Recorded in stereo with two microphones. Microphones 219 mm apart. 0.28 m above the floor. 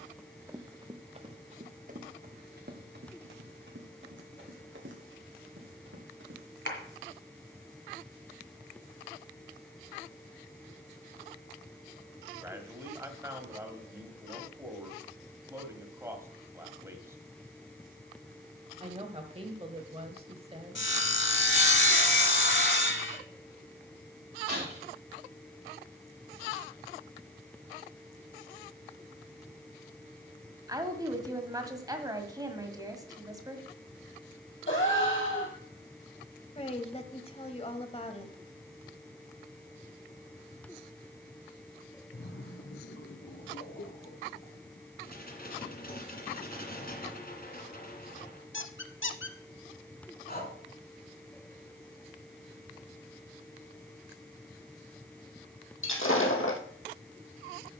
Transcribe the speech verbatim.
Gradually, I found that I was being blown forward, floating across the flat waste. I know how painful it was, he said. I will be with you as much as ever I can, my dearest, he whispered. Pray, let me tell you all about it.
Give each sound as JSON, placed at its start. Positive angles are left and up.
{"t": 0.2, "sound": "running footsteps", "side_deg": -5, "distance_m": 1.1}
{"t": 6.7, "sound": "a clap", "side_deg": 60, "distance_m": 2.0}
{"t": 12.4, "sound": "a man speaking", "side_deg": -10, "distance_m": 1.7}
{"t": 18.8, "sound": "a woman speaking", "side_deg": -30, "distance_m": 0.9}
{"t": 20.8, "sound": "sawing", "side_deg": 65, "distance_m": 1.2}
{"t": 24.5, "sound": "breaking glass", "side_deg": -45, "distance_m": 4.5}
{"t": 30.7, "sound": "a woman speaking", "side_deg": -15, "distance_m": 1.5}
{"t": 34.7, "sound": "a gasp", "side_deg": 65, "distance_m": 4.5}
{"t": 36.5, "sound": "a woman speaking", "side_deg": 30, "distance_m": 1.1}
{"t": 42.1, "sound": "a splash", "side_deg": 75, "distance_m": 1.2}
{"t": 45.0, "sound": "dishes clattering", "side_deg": 45, "distance_m": 1.9}
{"t": 48.5, "sound": "a squeak", "side_deg": 65, "distance_m": 0.7}
{"t": 50.3, "sound": "breathing", "side_deg": 50, "distance_m": 2.0}
{"t": 55.8, "sound": "breaking glass", "side_deg": 75, "distance_m": 2.0}